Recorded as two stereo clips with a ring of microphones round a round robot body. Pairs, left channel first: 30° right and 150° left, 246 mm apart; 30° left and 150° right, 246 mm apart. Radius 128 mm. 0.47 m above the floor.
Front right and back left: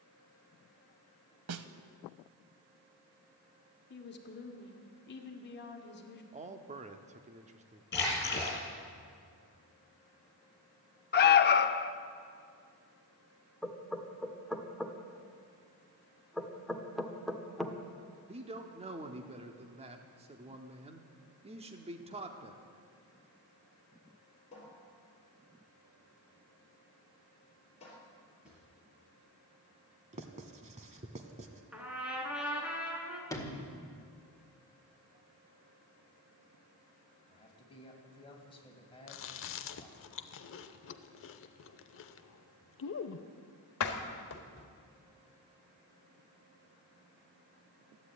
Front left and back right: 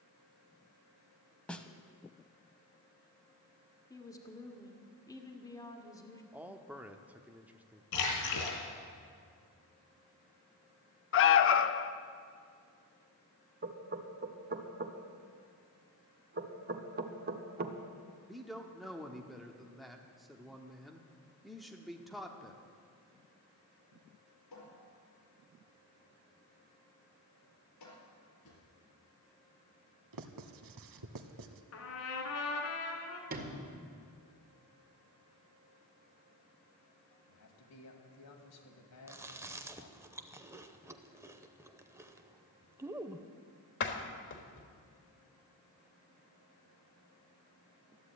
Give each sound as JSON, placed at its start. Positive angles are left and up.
{"t": 1.5, "sound": "a snare drum", "azimuth_deg": 115, "distance_m": 0.7}
{"t": 3.9, "sound": "a woman speaking", "azimuth_deg": -40, "distance_m": 1.6}
{"t": 6.3, "sound": "a man speaking", "azimuth_deg": 135, "distance_m": 0.9}
{"t": 7.9, "sound": "a splash", "azimuth_deg": 20, "distance_m": 3.5}
{"t": 11.1, "sound": "an alarm", "azimuth_deg": 10, "distance_m": 0.6}
{"t": 13.6, "sound": "knocking", "azimuth_deg": -120, "distance_m": 1.1}
{"t": 18.3, "sound": "a man speaking", "azimuth_deg": 120, "distance_m": 1.0}
{"t": 24.5, "sound": "a cupboard door", "azimuth_deg": 35, "distance_m": 4.0}
{"t": 28.4, "sound": "a drawer", "azimuth_deg": 65, "distance_m": 4.0}
{"t": 30.1, "sound": "writing", "azimuth_deg": -145, "distance_m": 0.9}
{"t": 31.7, "sound": "a trumpet", "azimuth_deg": 65, "distance_m": 2.5}
{"t": 33.3, "sound": "a sliding door", "azimuth_deg": -105, "distance_m": 1.8}
{"t": 37.3, "sound": "a man speaking", "azimuth_deg": 40, "distance_m": 2.5}
{"t": 39.1, "sound": "chewing", "azimuth_deg": -70, "distance_m": 0.7}
{"t": 43.8, "sound": "a door slam", "azimuth_deg": -10, "distance_m": 1.4}